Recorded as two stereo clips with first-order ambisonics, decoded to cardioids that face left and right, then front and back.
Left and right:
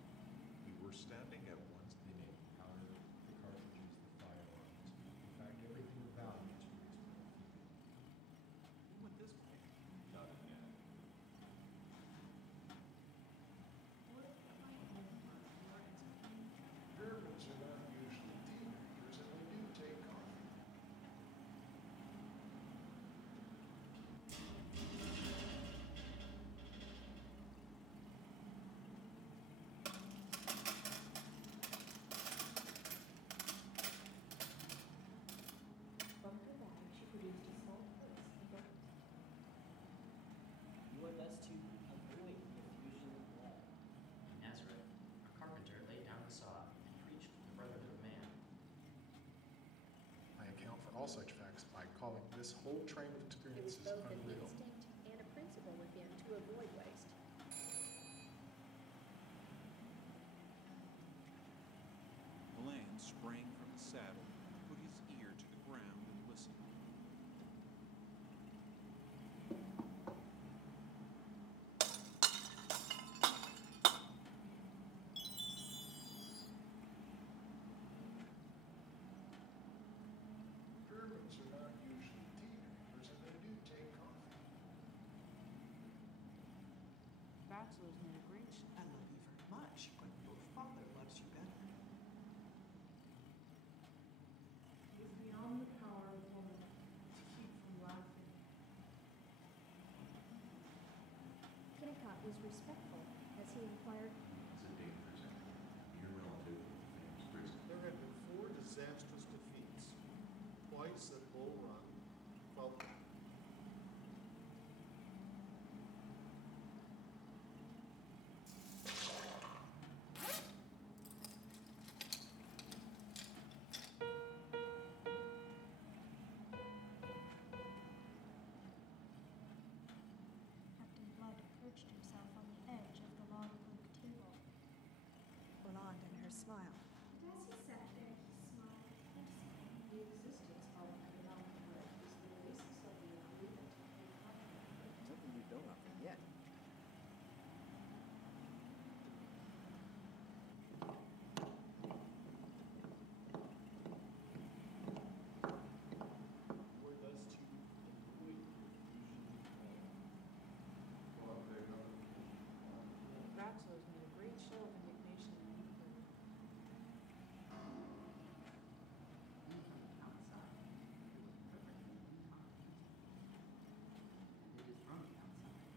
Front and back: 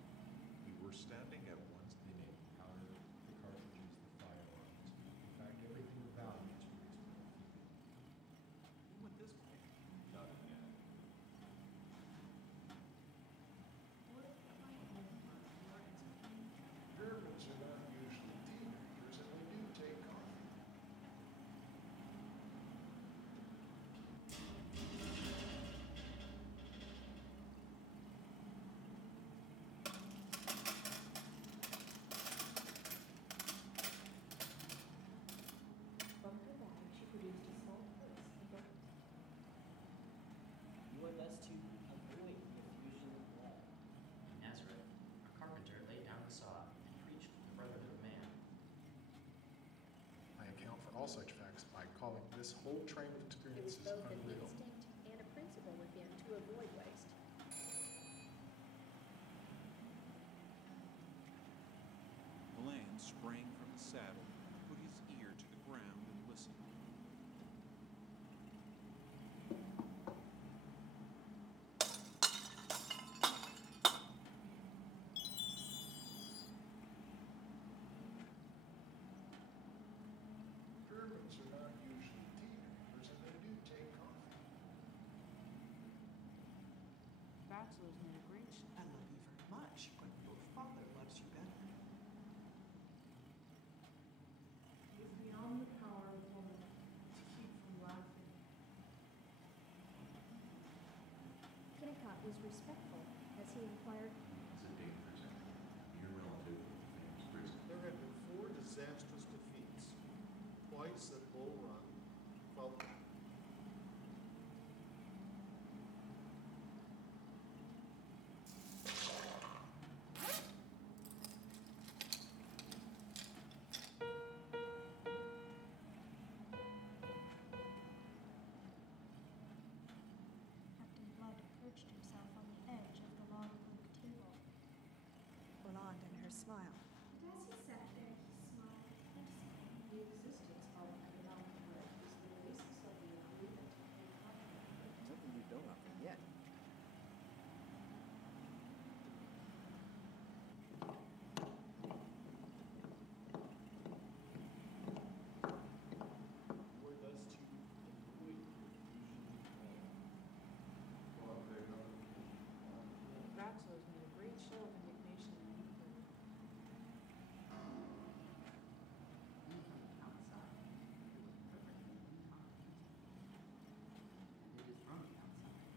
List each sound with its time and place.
0.6 s a man speaking: 140° left, 1.4 m
2.0 s a man speaking: 140° left, 3 m
8.9 s a man speaking: 105° right, 2 m
14.1 s a woman speaking: 100° right, 3.5 m
17.0 s a man speaking: 170° left, 3 m
23.8 s a rattle: 120° right, 5.5 m
29.9 s a dropped coin: 120° right, 1.5 m
36.2 s a woman speaking: 145° right, 2.5 m
40.9 s a man speaking: 165° right, 3 m
44.2 s a man speaking: 155° left, 4 m
50.4 s a man speaking: 15° right, 1.7 m
53.5 s a woman speaking: 60° right, 1.6 m
57.5 s a phone ringing: 115° right, 4 m
62.5 s a man speaking: 140° right, 0.6 m
69.5 s knocking: 20° right, 0.6 m
71.8 s breaking glass: 105° right, 0.5 m
75.2 s a chime: straight ahead, 0.8 m
80.9 s a man speaking: 175° right, 3.5 m
87.4 s a woman speaking: 10° left, 1.1 m
88.8 s a woman speaking: 130° left, 2.0 m
94.9 s a woman speaking: 165° right, 8 m
101.8 s a woman speaking: 120° right, 0.7 m
104.2 s a man speaking: 170° left, 7.5 m
107.7 s a man speaking: 105° right, 3 m
112.8 s a clap: 170° left, 3 m
118.5 s a splash: 165° right, 2.5 m
120.2 s a zipper: 175° left, 1.3 m
124.0 s a piano: 100° right, 0.8 m
126.5 s a piano: 140° left, 2 m
130.8 s a woman speaking: 55° left, 1.1 m
135.6 s a woman speaking: 155° right, 0.5 m
137.1 s a woman speaking: 160° right, 8.5 m
139.8 s a woman speaking: 175° left, 5.5 m
145.1 s a man speaking: 155° left, 0.6 m
150.7 s tapping: 45° right, 0.9 m
156.7 s a man speaking: 120° right, 3 m
161.1 s a man speaking: 100° right, 3.5 m
163.3 s a woman speaking: 90° right, 2 m
167.4 s dripping: 165° right, 4 m
169.5 s a man speaking: 145° right, 4.5 m